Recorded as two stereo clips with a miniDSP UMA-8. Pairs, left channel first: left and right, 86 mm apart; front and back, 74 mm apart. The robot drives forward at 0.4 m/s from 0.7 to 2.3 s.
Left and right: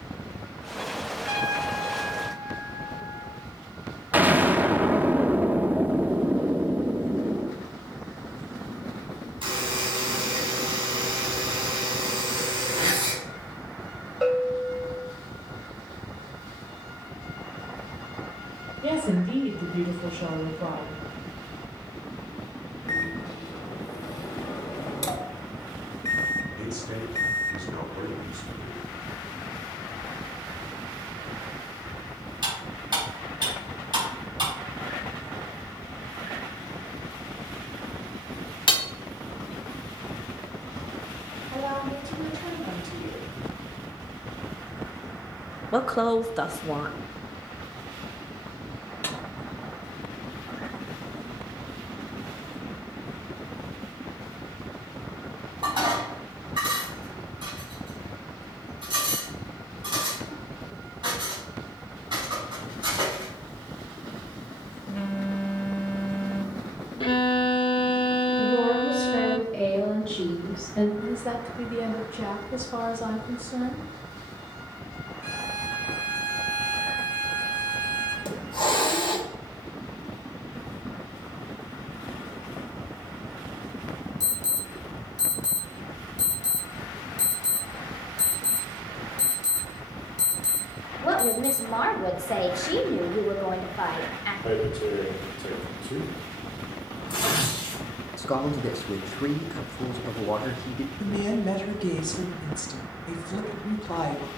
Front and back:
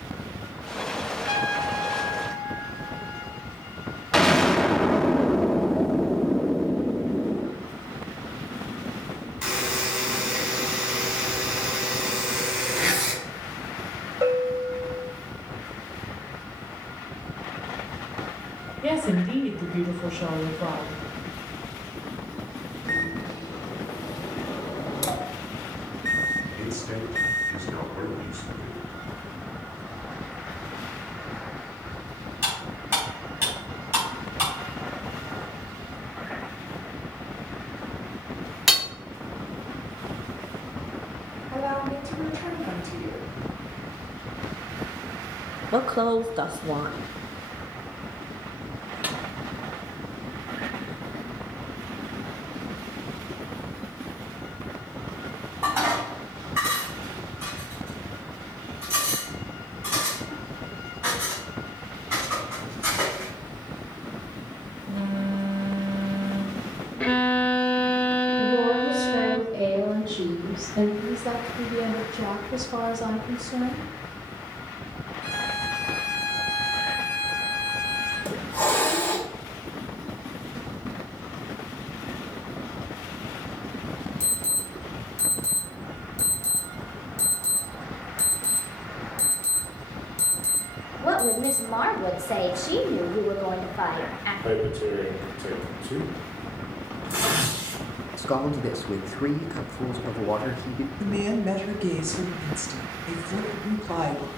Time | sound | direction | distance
1.3 | a trumpet | 150° right | 3 m
4.1 | an explosion | 70° right | 0.5 m
9.4 | a buzzer | 105° right | 4 m
14.2 | a bell | 175° right | 0.5 m
18.8 | a woman speaking | 100° right | 4 m
22.9 | a microwave | 40° left | 1.1 m
26.6 | a man speaking | 130° right | 4.5 m
32.4 | cutlery clinking | 120° right | 5 m
38.7 | hammering | 90° left | 1.1 m
41.5 | a woman speaking | 130° right | 3.5 m
45.7 | a woman speaking | straight behind | 0.9 m
49.0 | a snare drum | 135° left | 0.5 m
55.6 | dishes clattering | 120° right | 5 m
62.6 | a phone buzzing | 165° left | 1.0 m
67.0 | a violin | 75° left | 0.5 m
68.4 | a woman speaking | 170° left | 2 m
71.0 | a woman speaking | 155° right | 2.0 m
75.2 | a violin | 150° right | 4 m
78.2 | a hiss | 65° left | 1.1 m
84.2 | an alarm | 130° right | 4 m
91.0 | a woman speaking | 45° left | 1.3 m
94.4 | tearing paper | 120° left | 2.5 m
98.2 | a man speaking | 45° left | 0.8 m
101.0 | a woman speaking | 125° left | 1.6 m